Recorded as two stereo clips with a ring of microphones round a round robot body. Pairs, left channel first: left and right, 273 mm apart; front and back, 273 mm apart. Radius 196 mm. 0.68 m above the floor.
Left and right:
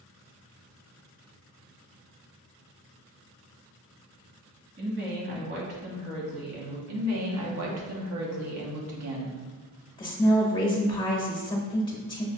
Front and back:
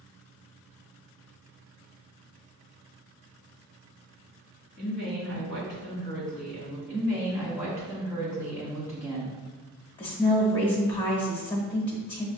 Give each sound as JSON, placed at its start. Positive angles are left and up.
{"t": 4.8, "sound": "a woman speaking", "azimuth_deg": -55, "distance_m": 1.4}
{"t": 6.9, "sound": "a woman speaking", "azimuth_deg": -95, "distance_m": 0.9}
{"t": 10.0, "sound": "a woman speaking", "azimuth_deg": 50, "distance_m": 1.1}